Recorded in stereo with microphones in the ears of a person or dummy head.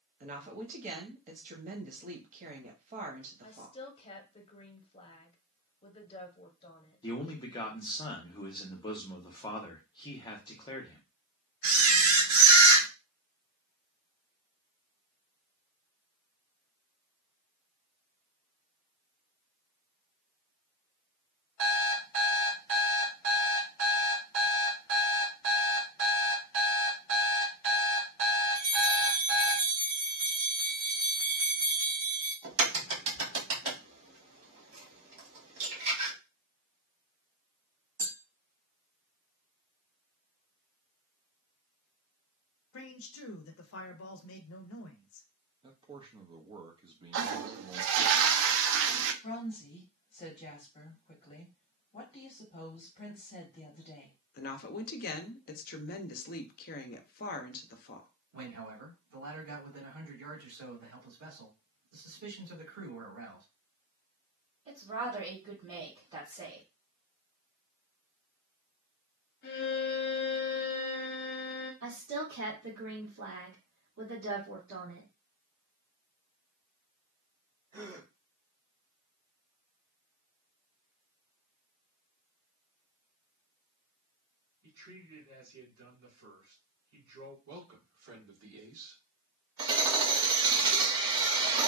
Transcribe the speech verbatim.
And off it went again, its tremendous leap carrying it far into the I fall. I still kept the green flag with the dove worked on it. The only begotten Son, who is in the bosom of the Father, he hath declared him. Strange, too, that the fireballs made no noise. That portion of the work is being Phronsie, said Jasper quickly, what do you suppose Prince said the other day? And off it went again, its tremendous leap carrying it far into the fall. When, however, the latter got within a hundred yards or so of the helpless vessel, the suspicions of the crew were aroused. It's rather a good make, that say. I still kept the green flag with the dove worked on it. He treated it as he had done the first. He drove. Welcome, friend of the ace.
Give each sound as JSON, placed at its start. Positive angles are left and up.
{"t": 0.2, "sound": "a woman speaking", "side_deg": -45, "distance_m": 0.8}
{"t": 3.4, "sound": "a woman speaking", "side_deg": 30, "distance_m": 0.9}
{"t": 7.0, "sound": "a man speaking", "side_deg": 25, "distance_m": 0.8}
{"t": 11.6, "sound": "a camera shutter", "side_deg": -75, "distance_m": 1.4}
{"t": 21.6, "sound": "an alarm clock", "side_deg": -60, "distance_m": 0.9}
{"t": 28.6, "sound": "a bell", "side_deg": -80, "distance_m": 1.7}
{"t": 32.4, "sound": "a crack", "side_deg": -60, "distance_m": 1.2}
{"t": 38.0, "sound": "tapping", "side_deg": -25, "distance_m": 1.3}
{"t": 42.7, "sound": "a man speaking", "side_deg": 80, "distance_m": 0.5}
{"t": 45.6, "sound": "a man speaking", "side_deg": -20, "distance_m": 0.6}
{"t": 47.1, "sound": "a toilet flushing", "side_deg": -75, "distance_m": 0.5}
{"t": 49.2, "sound": "a woman speaking", "side_deg": 35, "distance_m": 1.1}
{"t": 54.4, "sound": "a woman speaking", "side_deg": 45, "distance_m": 0.5}
{"t": 58.3, "sound": "a man speaking", "side_deg": -80, "distance_m": 1.8}
{"t": 64.7, "sound": "a woman speaking", "side_deg": -30, "distance_m": 1.4}
{"t": 69.4, "sound": "a violin", "side_deg": 50, "distance_m": 0.7}
{"t": 71.8, "sound": "a woman speaking", "side_deg": -80, "distance_m": 1.4}
{"t": 77.7, "sound": "a gasp", "side_deg": -50, "distance_m": 0.9}
{"t": 84.6, "sound": "a man speaking", "side_deg": -80, "distance_m": 1.8}
{"t": 87.5, "sound": "a woman speaking", "side_deg": -80, "distance_m": 1.5}
{"t": 89.6, "sound": "hammering", "side_deg": -25, "distance_m": 0.6}